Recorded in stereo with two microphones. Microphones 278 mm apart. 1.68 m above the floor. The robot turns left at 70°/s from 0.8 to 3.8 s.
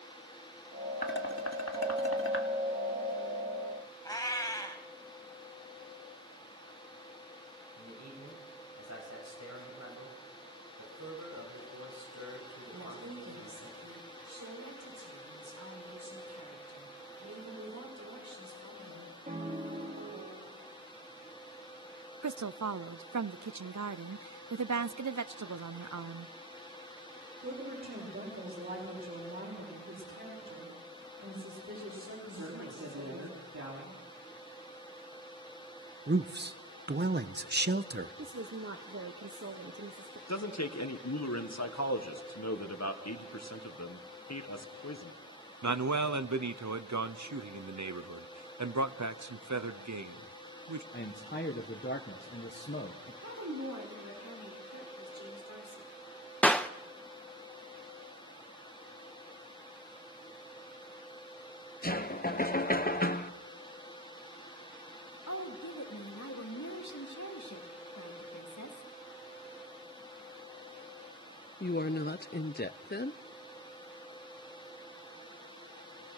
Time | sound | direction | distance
1.0 | dishes clattering | 35° left (ahead or behind) | 1.6 m
4.0 | a cat meowing | 15° left (ahead or behind) | 1.7 m
7.8 | a man speaking | 75° right (ahead or behind) | 8 m
12.7 | a woman speaking | 75° right (ahead or behind) | 6 m
19.2 | a piano | 25° right (ahead or behind) | 2.5 m
22.2 | a woman speaking | 80° right | 0.6 m
27.4 | a woman speaking | 45° right (ahead or behind) | 6.5 m
32.3 | a man speaking | 80° right | 3.5 m
36.1 | a man speaking | 35° right (ahead or behind) | 0.8 m
38.2 | a woman speaking | 55° right (ahead or behind) | 1.0 m
40.3 | a man speaking | 70° left (ahead or behind) | 1.4 m
45.6 | a man speaking | 80° right | 0.9 m
50.9 | a man speaking | 40° left (ahead or behind) | 1.2 m
53.2 | a woman speaking | 80° right | 4.5 m
56.4 | a clap | 5° left (ahead or behind) | 0.8 m
61.8 | knocking | 30° left (ahead or behind) | 0.7 m
65.3 | a woman speaking | 80° left | 2.5 m
71.6 | a woman speaking | 35° left (ahead or behind) | 0.5 m